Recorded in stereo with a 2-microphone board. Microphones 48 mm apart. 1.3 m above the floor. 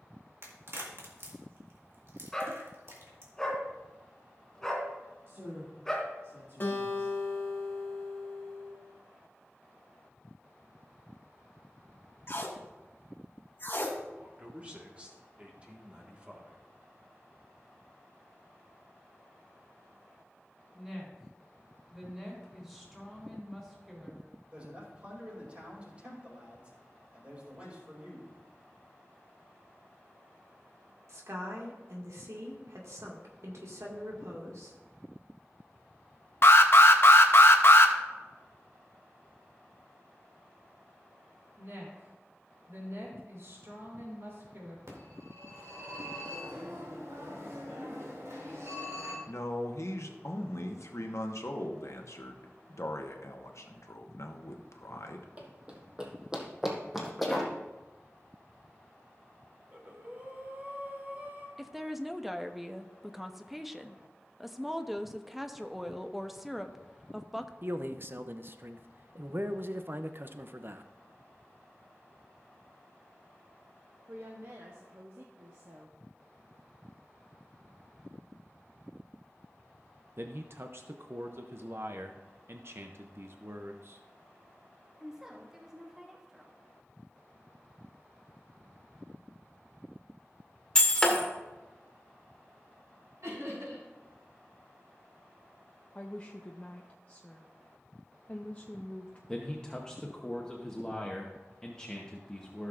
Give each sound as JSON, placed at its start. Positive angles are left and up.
{"t": 0.4, "sound": "a crack", "side_deg": -55, "distance_m": 1.9}
{"t": 2.3, "sound": "a dog barking", "side_deg": 5, "distance_m": 3.0}
{"t": 5.3, "sound": "a woman speaking", "side_deg": -60, "distance_m": 2.5}
{"t": 6.6, "sound": "a guitar", "side_deg": 45, "distance_m": 1.5}
{"t": 12.3, "sound": "tape being pulled", "side_deg": 50, "distance_m": 1.7}
{"t": 14.2, "sound": "a man speaking", "side_deg": -25, "distance_m": 1.6}
{"t": 20.7, "sound": "a woman speaking", "side_deg": -10, "distance_m": 3.5}
{"t": 24.5, "sound": "a man speaking", "side_deg": -25, "distance_m": 4.5}
{"t": 31.1, "sound": "a woman speaking", "side_deg": -80, "distance_m": 1.9}
{"t": 36.4, "sound": "an alarm", "side_deg": 55, "distance_m": 0.7}
{"t": 41.6, "sound": "a woman speaking", "side_deg": -60, "distance_m": 4.0}
{"t": 44.9, "sound": "a phone ringing", "side_deg": -75, "distance_m": 2.5}
{"t": 49.3, "sound": "a man speaking", "side_deg": 70, "distance_m": 1.0}
{"t": 55.4, "sound": "running footsteps", "side_deg": -30, "distance_m": 1.6}
{"t": 59.7, "sound": "breathing", "side_deg": -35, "distance_m": 1.6}
{"t": 61.6, "sound": "a woman speaking", "side_deg": -5, "distance_m": 0.6}
{"t": 67.6, "sound": "a man speaking", "side_deg": -45, "distance_m": 0.6}
{"t": 74.1, "sound": "a woman speaking", "side_deg": -55, "distance_m": 0.9}
{"t": 80.2, "sound": "a man speaking", "side_deg": -55, "distance_m": 0.6}
{"t": 85.0, "sound": "a woman speaking", "side_deg": -10, "distance_m": 0.8}
{"t": 90.8, "sound": "breaking glass", "side_deg": 15, "distance_m": 2.0}
{"t": 93.2, "sound": "laughter", "side_deg": -80, "distance_m": 4.0}
{"t": 96.0, "sound": "a woman speaking", "side_deg": 30, "distance_m": 0.6}
{"t": 99.3, "sound": "a man speaking", "side_deg": 10, "distance_m": 0.9}